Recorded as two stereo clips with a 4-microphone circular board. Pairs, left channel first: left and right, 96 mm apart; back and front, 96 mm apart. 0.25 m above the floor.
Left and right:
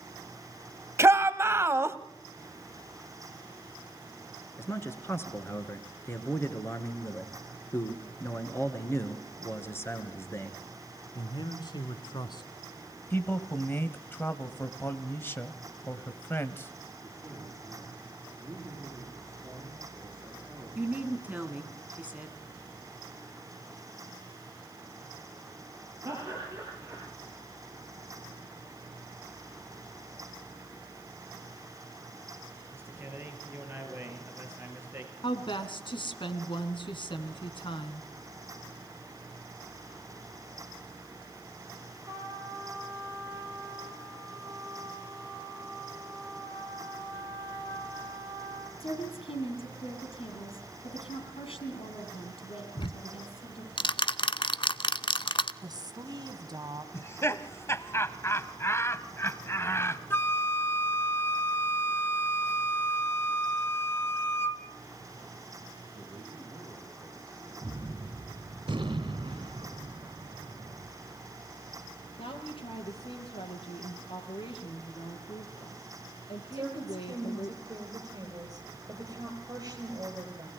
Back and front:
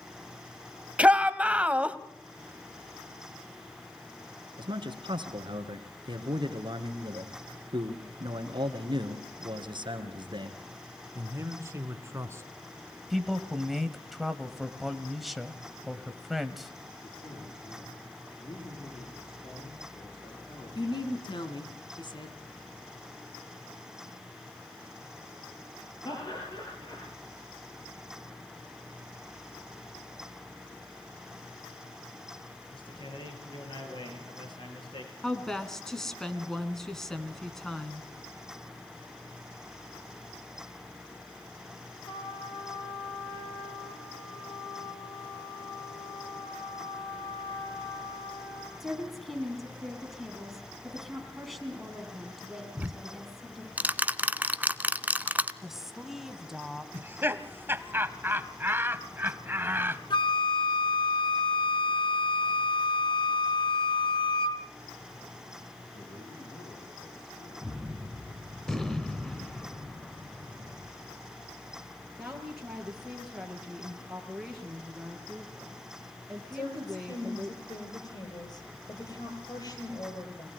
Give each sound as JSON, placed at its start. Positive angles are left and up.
{"t": 1.0, "sound": "a shout", "azimuth_deg": -65, "distance_m": 1.1}
{"t": 4.6, "sound": "a man speaking", "azimuth_deg": 30, "distance_m": 3.0}
{"t": 11.2, "sound": "a man speaking", "azimuth_deg": 60, "distance_m": 2.5}
{"t": 13.1, "sound": "a man speaking", "azimuth_deg": 85, "distance_m": 1.2}
{"t": 17.0, "sound": "a man speaking", "azimuth_deg": -150, "distance_m": 8.5}
{"t": 20.8, "sound": "a woman speaking", "azimuth_deg": -160, "distance_m": 2.0}
{"t": 26.1, "sound": "laughter", "azimuth_deg": -145, "distance_m": 5.0}
{"t": 32.7, "sound": "a man speaking", "azimuth_deg": -155, "distance_m": 5.5}
{"t": 35.2, "sound": "a woman speaking", "azimuth_deg": 95, "distance_m": 3.0}
{"t": 42.1, "sound": "a trumpet", "azimuth_deg": -140, "distance_m": 4.5}
{"t": 48.8, "sound": "a woman speaking", "azimuth_deg": 90, "distance_m": 7.5}
{"t": 52.8, "sound": "ticking", "azimuth_deg": 70, "distance_m": 0.8}
{"t": 55.6, "sound": "a woman speaking", "azimuth_deg": -85, "distance_m": 1.6}
{"t": 56.9, "sound": "laughter", "azimuth_deg": 50, "distance_m": 1.3}
{"t": 60.1, "sound": "a flute", "azimuth_deg": 155, "distance_m": 1.8}
{"t": 65.9, "sound": "a man speaking", "azimuth_deg": 165, "distance_m": 7.5}
{"t": 67.6, "sound": "a gunshot", "azimuth_deg": -100, "distance_m": 2.5}
{"t": 72.2, "sound": "a woman speaking", "azimuth_deg": 90, "distance_m": 4.5}
{"t": 76.5, "sound": "a woman speaking", "azimuth_deg": -140, "distance_m": 7.0}